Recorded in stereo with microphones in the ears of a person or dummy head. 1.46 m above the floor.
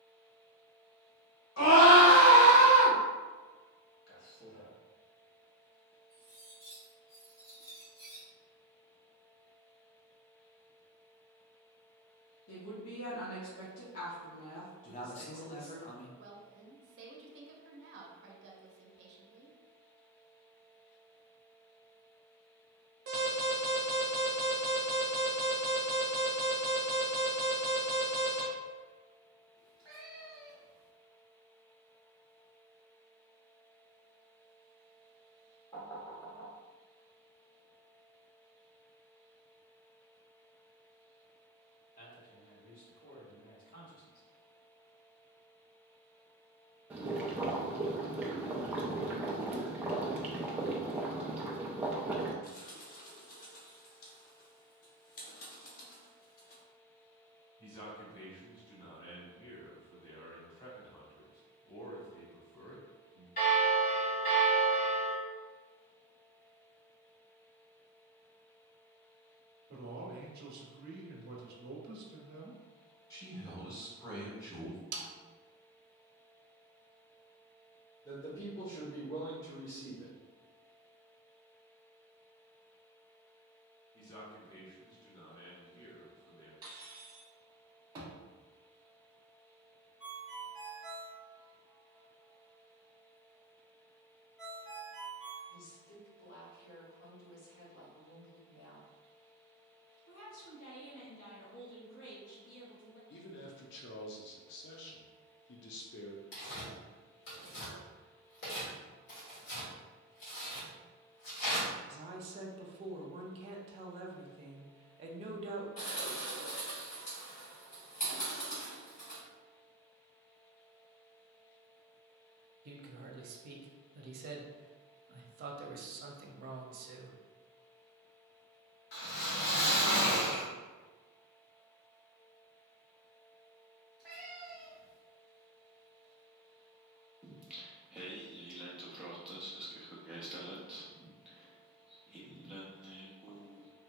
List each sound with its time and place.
1.6 s a scream: 80° left, 1.7 m; by 2.9 s 50° left (ahead or behind), 1.4 m
4.1 s a man speaking: 80° left, 1.8 m
6.1 s cutlery clinking: 20° left (ahead or behind), 1.4 m
12.5 s a woman speaking: 80° left, 0.9 m
14.8 s a man speaking: 35° left (ahead or behind), 0.6 m
16.2 s a woman speaking: 65° right (ahead or behind), 0.8 m
23.1 s an alarm: 35° right (ahead or behind), 0.7 m
29.6 s a cat meowing: centre (ahead or behind), 1.0 m
35.7 s knocking: 25° left (ahead or behind), 1.6 m
42.0 s a man speaking: 50° left (ahead or behind), 1.3 m
46.9 s boiling: 10° right (ahead or behind), 0.5 m
52.4 s a bird: 50° left (ahead or behind), 0.9 m
57.6 s a man speaking: 30° left (ahead or behind), 1.4 m
63.4 s a bell: 40° left (ahead or behind), 1.1 m
69.7 s a man speaking: 55° right (ahead or behind), 1.0 m
73.1 s a man speaking: 20° left (ahead or behind), 1.7 m
74.9 s a snare drum: 85° right, 0.8 m
78.0 s a man speaking: 20° left (ahead or behind), 1.0 m
83.9 s a man speaking: 25° left (ahead or behind), 1.1 m
86.6 s cutlery clinking: 20° right (ahead or behind), 0.9 m
88.0 s a thud: 20° right (ahead or behind), 0.9 m
90.0 s a ringtone: centre (ahead or behind), 0.6 m
95.5 s a woman speaking: 75° left (ahead or behind), 1.3 m
100.1 s a woman speaking: 75° left (ahead or behind), 1.8 m
103.1 s a man speaking: 55° left (ahead or behind), 0.5 m
106.3 s tearing paper: 55° left (ahead or behind), 1.7 m
111.8 s a woman speaking: 35° right (ahead or behind), 0.5 m
115.8 s a bird: 40° left (ahead or behind), 1.5 m
122.7 s a man speaking: 50° right (ahead or behind), 0.6 m
128.9 s a whoosh: 50° left (ahead or behind), 0.8 m
134.0 s a cat meowing: centre (ahead or behind), 1.0 m
137.2 s singing: 5° right (ahead or behind), 0.8 m